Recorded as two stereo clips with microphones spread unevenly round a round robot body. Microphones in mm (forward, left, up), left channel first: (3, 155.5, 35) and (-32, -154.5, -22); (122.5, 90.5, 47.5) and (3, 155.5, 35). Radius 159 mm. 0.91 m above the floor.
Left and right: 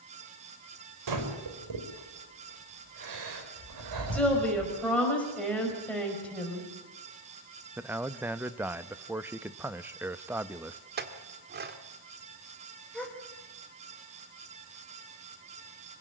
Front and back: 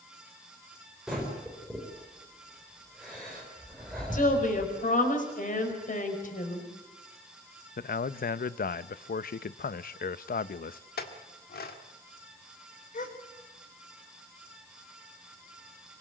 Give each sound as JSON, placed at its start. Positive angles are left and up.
{"t": 1.1, "sound": "breathing", "azimuth_deg": -120, "distance_m": 4.5}
{"t": 4.1, "sound": "a woman speaking", "azimuth_deg": -5, "distance_m": 5.0}
{"t": 7.8, "sound": "a man speaking", "azimuth_deg": -15, "distance_m": 0.7}
{"t": 11.0, "sound": "a clink", "azimuth_deg": -35, "distance_m": 1.6}
{"t": 12.9, "sound": "a gasp", "azimuth_deg": -5, "distance_m": 4.0}